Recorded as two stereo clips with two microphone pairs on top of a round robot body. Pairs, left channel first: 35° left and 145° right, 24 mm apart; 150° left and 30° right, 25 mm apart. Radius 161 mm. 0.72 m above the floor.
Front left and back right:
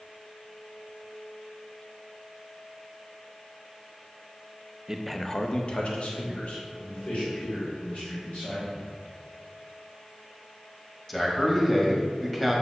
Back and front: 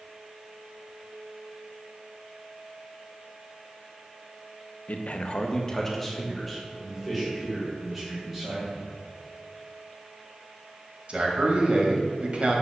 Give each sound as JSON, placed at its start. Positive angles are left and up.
{"t": 4.9, "sound": "a man speaking", "azimuth_deg": 145, "distance_m": 0.8}
{"t": 11.1, "sound": "a man speaking", "azimuth_deg": -40, "distance_m": 1.9}